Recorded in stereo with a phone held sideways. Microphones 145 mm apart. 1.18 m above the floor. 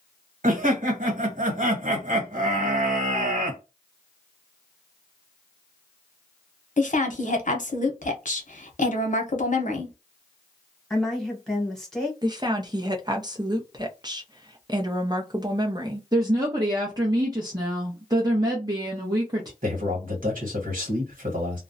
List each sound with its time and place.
0.4 s laughter: 60° right (ahead or behind), 1.4 m
6.8 s a woman speaking: 60° left (ahead or behind), 0.8 m
10.9 s a woman speaking: 5° left (ahead or behind), 1.2 m
12.2 s a woman speaking: 30° right (ahead or behind), 0.6 m
16.1 s a woman speaking: 25° right (ahead or behind), 0.7 m
19.6 s a man speaking: 65° right (ahead or behind), 1.2 m